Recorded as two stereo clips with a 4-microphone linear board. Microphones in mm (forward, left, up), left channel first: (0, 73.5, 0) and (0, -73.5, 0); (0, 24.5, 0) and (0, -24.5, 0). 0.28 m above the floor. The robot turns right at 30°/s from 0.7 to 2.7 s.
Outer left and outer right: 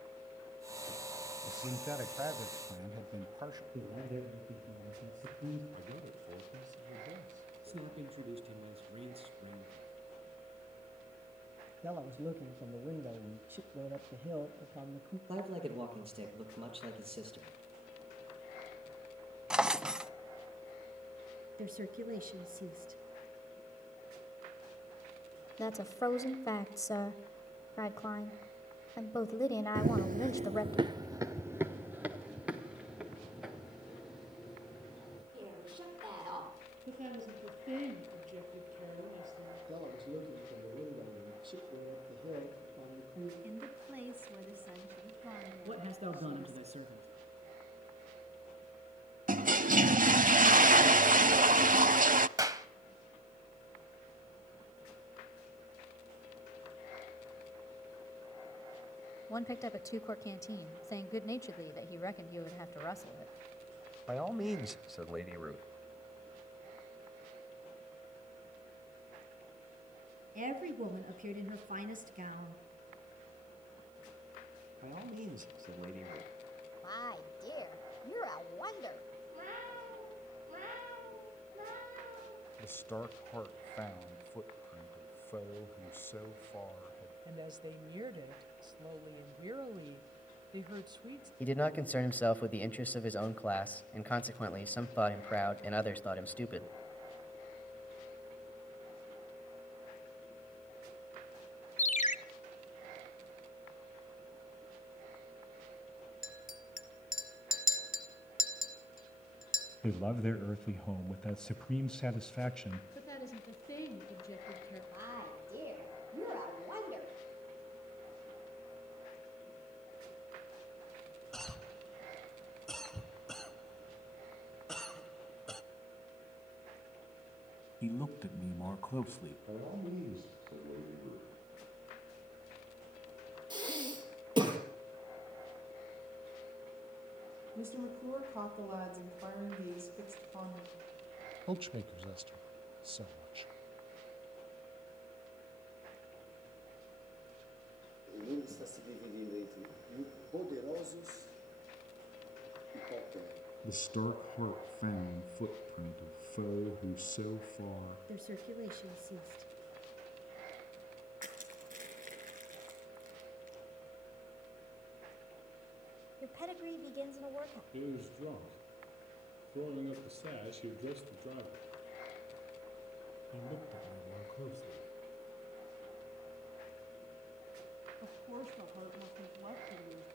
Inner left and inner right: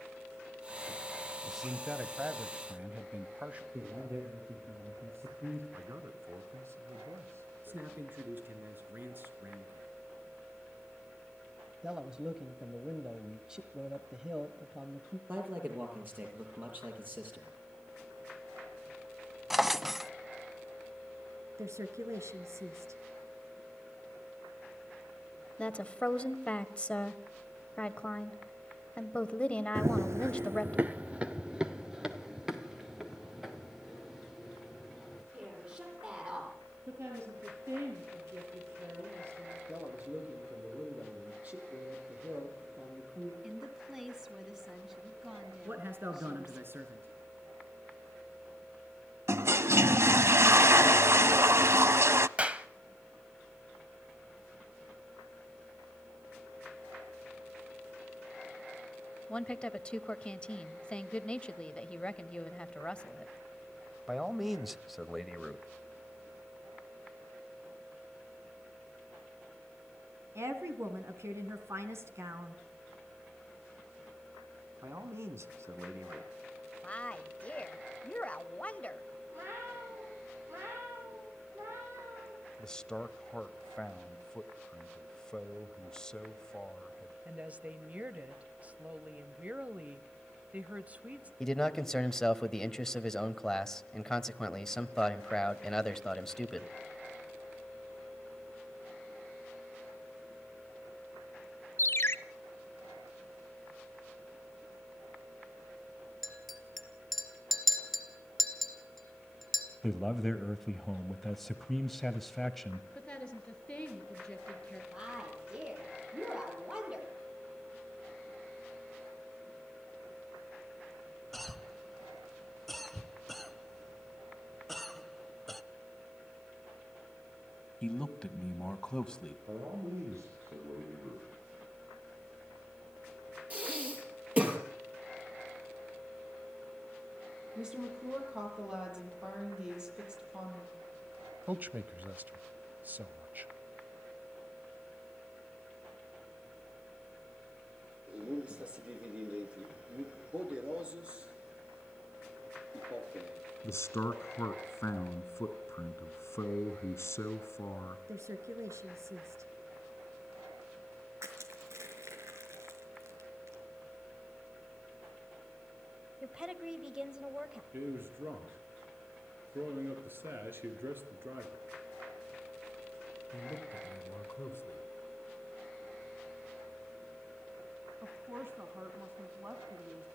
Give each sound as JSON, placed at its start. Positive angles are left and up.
{"t": 1.5, "sound": "a man speaking", "azimuth_deg": -175, "distance_m": 1.3}
{"t": 3.7, "sound": "a man speaking", "side_deg": -60, "distance_m": 6.5}
{"t": 5.7, "sound": "a man speaking", "side_deg": -60, "distance_m": 3.0}
{"t": 7.6, "sound": "a man speaking", "side_deg": -45, "distance_m": 3.5}
{"t": 11.8, "sound": "a man speaking", "side_deg": -15, "distance_m": 1.3}
{"t": 15.3, "sound": "a man speaking", "side_deg": -40, "distance_m": 7.5}
{"t": 19.5, "sound": "a drawer", "side_deg": -5, "distance_m": 0.6}
{"t": 21.6, "sound": "a woman speaking", "side_deg": -75, "distance_m": 3.0}
{"t": 25.6, "sound": "a woman speaking", "side_deg": 25, "distance_m": 1.3}
{"t": 29.8, "sound": "running footsteps", "side_deg": -65, "distance_m": 0.7}
{"t": 35.3, "sound": "a woman speaking", "side_deg": -30, "distance_m": 10.0}
{"t": 36.9, "sound": "a woman speaking", "side_deg": -60, "distance_m": 7.0}
{"t": 39.7, "sound": "a man speaking", "side_deg": -35, "distance_m": 8.5}
{"t": 43.4, "sound": "a woman speaking", "side_deg": -10, "distance_m": 3.0}
{"t": 45.6, "sound": "a man speaking", "side_deg": -45, "distance_m": 3.0}
{"t": 49.3, "sound": "a toilet flushing", "side_deg": -65, "distance_m": 0.6}
{"t": 52.4, "sound": "a clap", "side_deg": -25, "distance_m": 1.4}
{"t": 59.3, "sound": "a woman speaking", "side_deg": 20, "distance_m": 1.0}
{"t": 64.1, "sound": "a man speaking", "side_deg": 0, "distance_m": 1.2}
{"t": 70.3, "sound": "a woman speaking", "side_deg": -65, "distance_m": 3.5}
{"t": 74.8, "sound": "a man speaking", "side_deg": -65, "distance_m": 3.0}
{"t": 76.8, "sound": "a woman speaking", "side_deg": 25, "distance_m": 0.9}
{"t": 79.3, "sound": "a cat meowing", "side_deg": -60, "distance_m": 8.0}
{"t": 82.6, "sound": "a man speaking", "side_deg": 15, "distance_m": 1.2}
{"t": 87.2, "sound": "a woman speaking", "side_deg": -30, "distance_m": 1.1}
{"t": 91.4, "sound": "a man speaking", "side_deg": 10, "distance_m": 1.3}
{"t": 101.8, "sound": "a ringtone", "side_deg": 55, "distance_m": 1.2}
{"t": 106.2, "sound": "a clink", "side_deg": -5, "distance_m": 3.5}
{"t": 109.8, "sound": "a man speaking", "side_deg": 5, "distance_m": 1.2}
{"t": 113.0, "sound": "a woman speaking", "side_deg": 20, "distance_m": 4.5}
{"t": 114.9, "sound": "a woman speaking", "side_deg": -15, "distance_m": 10.0}
{"t": 121.3, "sound": "a cough", "side_deg": 5, "distance_m": 1.3}
{"t": 127.8, "sound": "a man speaking", "side_deg": 15, "distance_m": 1.6}
{"t": 129.5, "sound": "a man speaking", "side_deg": -75, "distance_m": 8.5}
{"t": 133.5, "sound": "breathing", "side_deg": -30, "distance_m": 5.0}
{"t": 137.6, "sound": "a woman speaking", "side_deg": -15, "distance_m": 9.0}
{"t": 141.5, "sound": "a man speaking", "side_deg": -40, "distance_m": 1.1}
{"t": 148.1, "sound": "a man speaking", "side_deg": -25, "distance_m": 3.5}
{"t": 153.6, "sound": "a man speaking", "side_deg": 65, "distance_m": 3.0}
{"t": 158.1, "sound": "a woman speaking", "side_deg": -75, "distance_m": 3.5}
{"t": 161.2, "sound": "crushing", "side_deg": -65, "distance_m": 5.0}
{"t": 166.2, "sound": "a woman speaking", "side_deg": -20, "distance_m": 1.3}
{"t": 167.7, "sound": "a man speaking", "side_deg": -45, "distance_m": 4.5}
{"t": 173.3, "sound": "a man speaking", "side_deg": 50, "distance_m": 3.5}
{"t": 178.0, "sound": "a woman speaking", "side_deg": -50, "distance_m": 2.5}